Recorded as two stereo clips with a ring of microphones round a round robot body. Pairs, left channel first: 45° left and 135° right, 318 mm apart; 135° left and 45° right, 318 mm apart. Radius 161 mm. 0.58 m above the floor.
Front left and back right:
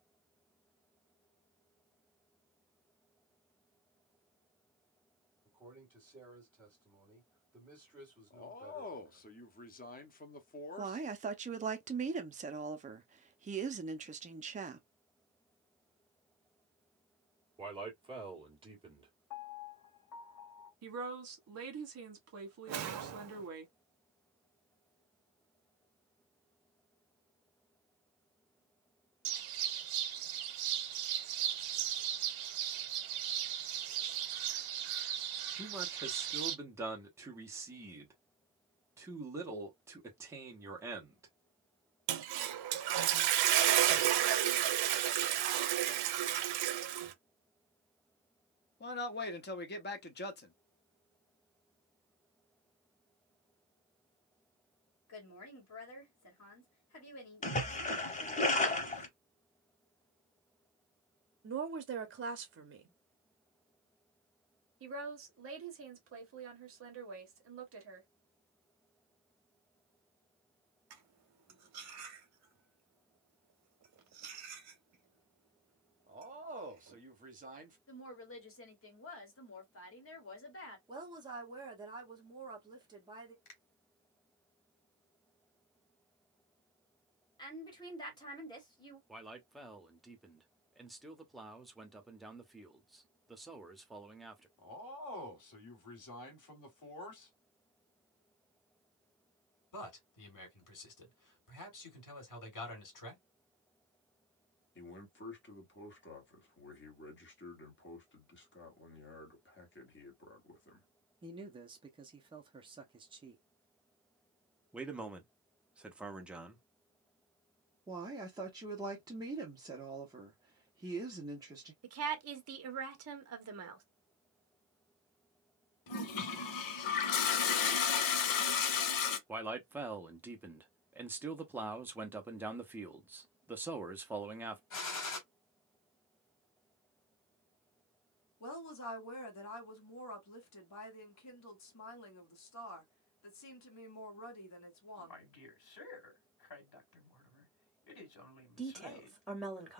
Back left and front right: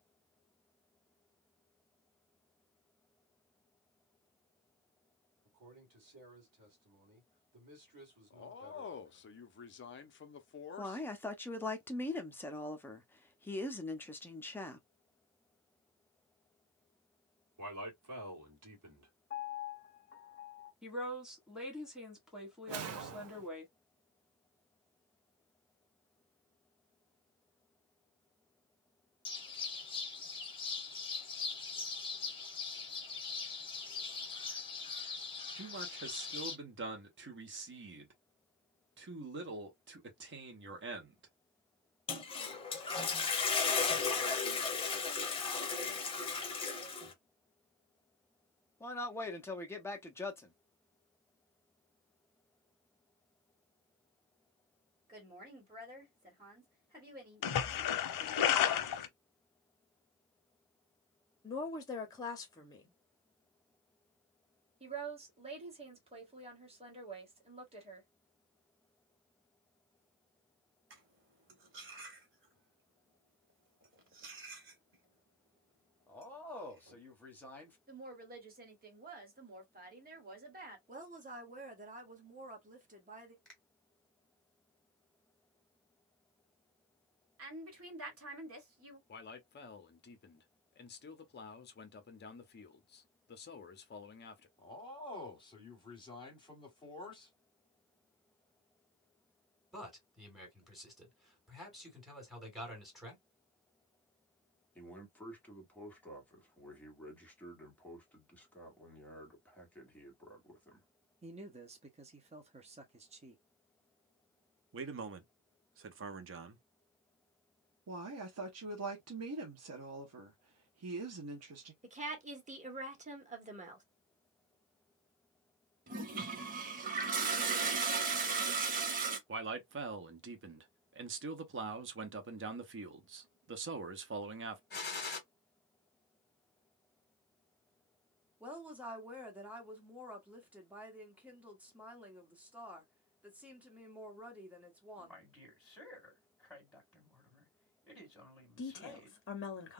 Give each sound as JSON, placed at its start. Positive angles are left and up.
{"t": 5.5, "sound": "a man speaking", "azimuth_deg": -55, "distance_m": 1.9}
{"t": 8.3, "sound": "a man speaking", "azimuth_deg": 95, "distance_m": 0.7}
{"t": 10.8, "sound": "a woman speaking", "azimuth_deg": -150, "distance_m": 0.6}
{"t": 17.6, "sound": "a man speaking", "azimuth_deg": -65, "distance_m": 1.7}
{"t": 19.3, "sound": "a piano", "azimuth_deg": 75, "distance_m": 0.6}
{"t": 20.8, "sound": "a woman speaking", "azimuth_deg": -130, "distance_m": 1.4}
{"t": 22.7, "sound": "a whoosh", "azimuth_deg": -90, "distance_m": 0.5}
{"t": 29.2, "sound": "a bird", "azimuth_deg": -150, "distance_m": 0.7}
{"t": 35.6, "sound": "a man speaking", "azimuth_deg": -60, "distance_m": 0.9}
{"t": 42.1, "sound": "a toilet flushing", "azimuth_deg": -150, "distance_m": 0.6}
{"t": 48.8, "sound": "a man speaking", "azimuth_deg": 60, "distance_m": 0.7}
{"t": 55.1, "sound": "a woman speaking", "azimuth_deg": 30, "distance_m": 1.7}
{"t": 57.4, "sound": "a splash", "azimuth_deg": 110, "distance_m": 0.6}
{"t": 61.4, "sound": "a woman speaking", "azimuth_deg": -155, "distance_m": 0.8}
{"t": 64.8, "sound": "a woman speaking", "azimuth_deg": -110, "distance_m": 1.4}
{"t": 70.9, "sound": "cutlery clinking", "azimuth_deg": -95, "distance_m": 1.5}
{"t": 76.1, "sound": "a man speaking", "azimuth_deg": -150, "distance_m": 1.3}
{"t": 77.9, "sound": "a woman speaking", "azimuth_deg": 10, "distance_m": 1.4}
{"t": 80.9, "sound": "a woman speaking", "azimuth_deg": -75, "distance_m": 1.2}
{"t": 83.5, "sound": "a finger snap", "azimuth_deg": 50, "distance_m": 2.0}
{"t": 87.4, "sound": "a woman speaking", "azimuth_deg": -25, "distance_m": 1.6}
{"t": 89.1, "sound": "a man speaking", "azimuth_deg": 135, "distance_m": 0.8}
{"t": 94.6, "sound": "a man speaking", "azimuth_deg": 60, "distance_m": 1.9}
{"t": 99.7, "sound": "a man speaking", "azimuth_deg": 45, "distance_m": 2.0}
{"t": 104.8, "sound": "a man speaking", "azimuth_deg": 55, "distance_m": 1.4}
{"t": 111.2, "sound": "a man speaking", "azimuth_deg": -85, "distance_m": 0.6}
{"t": 114.7, "sound": "a man speaking", "azimuth_deg": -50, "distance_m": 0.7}
{"t": 117.9, "sound": "a woman speaking", "azimuth_deg": -60, "distance_m": 0.9}
{"t": 121.8, "sound": "a woman speaking", "azimuth_deg": -110, "distance_m": 1.1}
{"t": 125.9, "sound": "a toilet flushing", "azimuth_deg": 20, "distance_m": 0.6}
{"t": 129.3, "sound": "a man speaking", "azimuth_deg": -55, "distance_m": 0.7}
{"t": 134.7, "sound": "a gunshot", "azimuth_deg": 75, "distance_m": 1.7}
{"t": 138.4, "sound": "a woman speaking", "azimuth_deg": 40, "distance_m": 1.2}
{"t": 144.9, "sound": "a man speaking", "azimuth_deg": 50, "distance_m": 2.0}
{"t": 148.6, "sound": "a woman speaking", "azimuth_deg": 135, "distance_m": 0.9}